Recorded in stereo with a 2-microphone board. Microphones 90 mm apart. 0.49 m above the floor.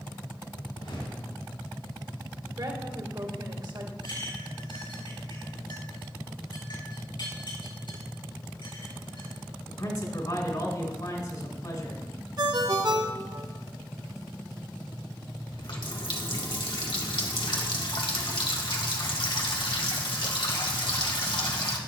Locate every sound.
0.8 s a whoosh: 75° left (ahead or behind), 4.5 m
2.6 s a woman speaking: 55° right (ahead or behind), 1.9 m
4.0 s a clink: 60° left (ahead or behind), 5.5 m
9.7 s a man speaking: 50° left (ahead or behind), 2 m
12.4 s a ringtone: 50° right (ahead or behind), 1.0 m
15.5 s a running tap: 70° left (ahead or behind), 1.7 m